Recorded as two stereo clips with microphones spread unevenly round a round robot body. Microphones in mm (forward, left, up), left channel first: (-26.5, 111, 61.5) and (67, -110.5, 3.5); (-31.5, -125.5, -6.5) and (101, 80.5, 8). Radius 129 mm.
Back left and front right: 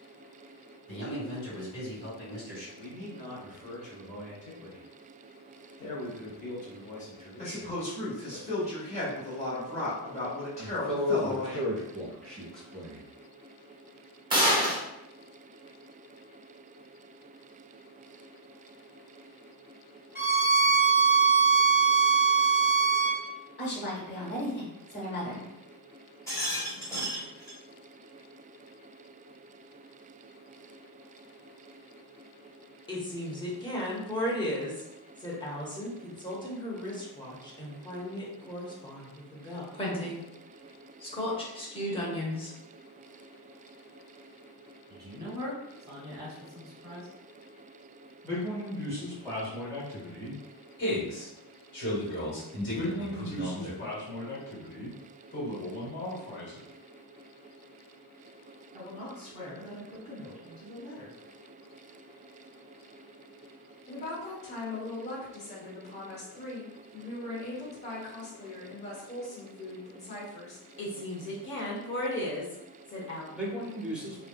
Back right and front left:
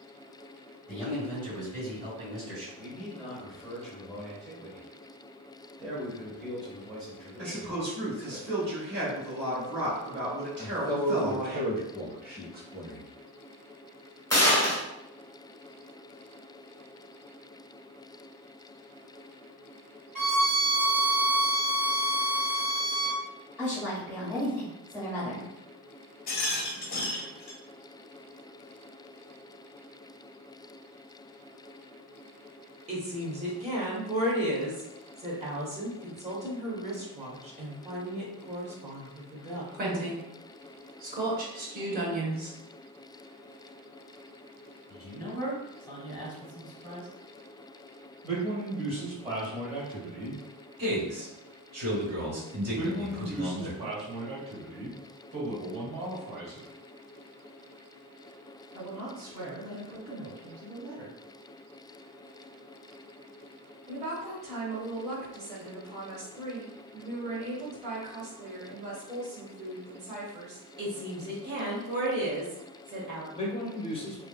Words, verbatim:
The young inventor was busy helping Mister Sh... We need not refer to remote antiquity. There we could appeal to the voice of tradition. I suppose Ruth has filled your head with a lot of rot about what a terrible fellow I am. She explained. I should like it beyond anything, said her mother. It seems it can, for it is, said Allison, consulting her wristwatch and finding it correspond with the bell. Twenty. Scotch stewed onions. Did you know her? Sonia asked with some surprise. Big one induces plasmoid activity. Eggs, shrilled the girls, indignantly putting on their plasmoid activity. The little one modifies it. I will not swear that I put the note into the letter. In about that time, a little luck descended upon us three, and we were enabled to buy costlier and less wholesome food than ciphers. It seems it can, for it is, said Alan. Big one induces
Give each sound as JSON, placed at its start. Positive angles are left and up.
{"t": 0.9, "sound": "a man speaking", "azimuth_deg": 145, "distance_m": 1.9}
{"t": 2.8, "sound": "a man speaking", "azimuth_deg": 160, "distance_m": 0.9}
{"t": 7.4, "sound": "a man speaking", "azimuth_deg": 45, "distance_m": 1.7}
{"t": 10.6, "sound": "a man speaking", "azimuth_deg": 10, "distance_m": 1.3}
{"t": 14.3, "sound": "a gunshot", "azimuth_deg": -60, "distance_m": 1.2}
{"t": 20.1, "sound": "a violin", "azimuth_deg": -5, "distance_m": 0.9}
{"t": 23.6, "sound": "a woman speaking", "azimuth_deg": 160, "distance_m": 1.2}
{"t": 26.3, "sound": "a rattle", "azimuth_deg": -160, "distance_m": 0.9}
{"t": 32.9, "sound": "a woman speaking", "azimuth_deg": 30, "distance_m": 0.9}
{"t": 39.7, "sound": "a woman speaking", "azimuth_deg": 40, "distance_m": 1.0}
{"t": 44.9, "sound": "a man speaking", "azimuth_deg": -60, "distance_m": 1.1}
{"t": 48.2, "sound": "a man speaking", "azimuth_deg": 15, "distance_m": 1.6}
{"t": 50.8, "sound": "a man speaking", "azimuth_deg": 70, "distance_m": 1.9}
{"t": 52.7, "sound": "a man speaking", "azimuth_deg": 70, "distance_m": 1.2}
{"t": 58.7, "sound": "a woman speaking", "azimuth_deg": 40, "distance_m": 2.0}
{"t": 63.9, "sound": "a woman speaking", "azimuth_deg": 55, "distance_m": 0.9}
{"t": 70.8, "sound": "a woman speaking", "azimuth_deg": 80, "distance_m": 1.0}
{"t": 73.3, "sound": "a man speaking", "azimuth_deg": -115, "distance_m": 0.9}